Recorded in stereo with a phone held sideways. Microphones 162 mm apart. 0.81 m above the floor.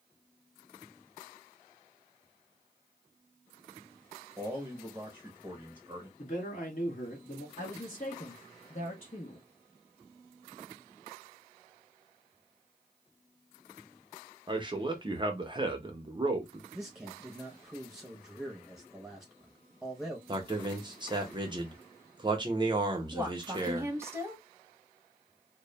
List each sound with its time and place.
4.4 s a man speaking: 10° right (ahead or behind), 0.7 m
6.2 s a man speaking: 55° left (ahead or behind), 1.3 m
7.6 s a woman speaking: 45° left (ahead or behind), 0.7 m
14.5 s a man speaking: 30° right (ahead or behind), 0.6 m
16.7 s a man speaking: 5° right (ahead or behind), 0.6 m
20.3 s a man speaking: 30° right (ahead or behind), 0.7 m
23.1 s a woman speaking: 15° right (ahead or behind), 0.7 m